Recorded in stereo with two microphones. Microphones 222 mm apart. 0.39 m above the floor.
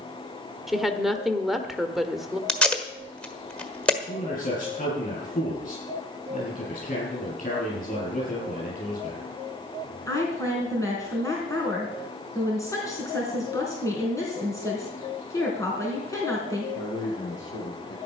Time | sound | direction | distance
0.7 | a woman speaking | centre (ahead or behind) | 1.2 m
2.5 | tape being pulled | 5° left (ahead or behind) | 1.4 m
4.1 | a man speaking | 40° left (ahead or behind) | 7 m
10.1 | a woman speaking | 15° left (ahead or behind) | 3.5 m
16.8 | a man speaking | 60° left (ahead or behind) | 6.5 m